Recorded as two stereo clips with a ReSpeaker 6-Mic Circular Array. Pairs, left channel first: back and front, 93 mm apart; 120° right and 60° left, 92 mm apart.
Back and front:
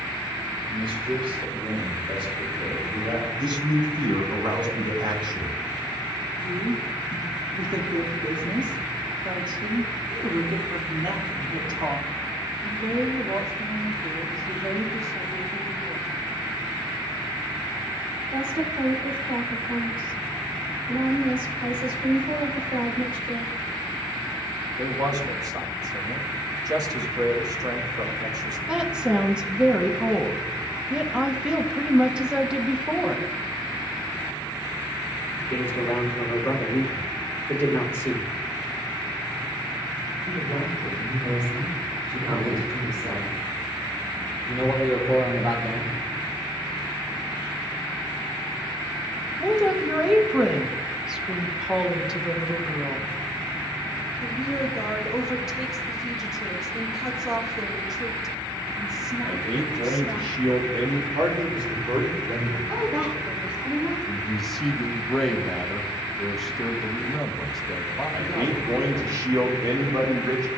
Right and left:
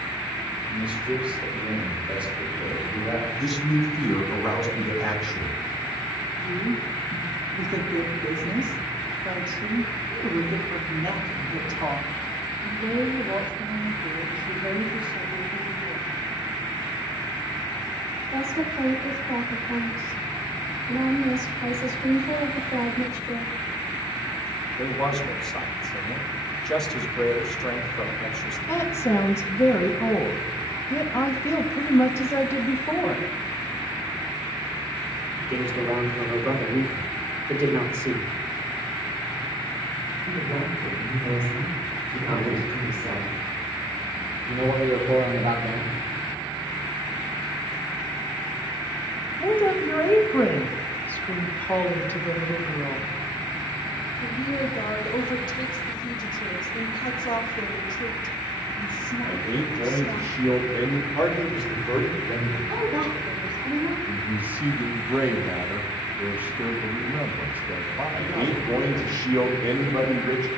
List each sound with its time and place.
0.7 s a man speaking: 15° right, 3.5 m
3.4 s a man speaking: 25° right, 3.5 m
6.4 s a woman speaking: 30° left, 1.8 m
12.6 s a woman speaking: 45° left, 1.5 m
18.3 s a woman speaking: 5° left, 3 m
24.8 s a man speaking: 35° right, 1.4 m
28.7 s a woman speaking: 75° right, 0.8 m
35.4 s a man speaking: 120° left, 1.7 m
40.3 s a woman speaking: 25° left, 3.5 m
44.5 s a man speaking: 70° left, 1.1 m
49.4 s a woman speaking: 75° right, 0.9 m
54.2 s a woman speaking: 85° right, 1.4 m
59.2 s a man speaking: 5° left, 3 m
61.1 s a man speaking: 25° right, 2.5 m
62.7 s a woman speaking: 65° left, 2 m
64.1 s a man speaking: 95° left, 0.9 m
68.1 s a man speaking: 35° left, 1.7 m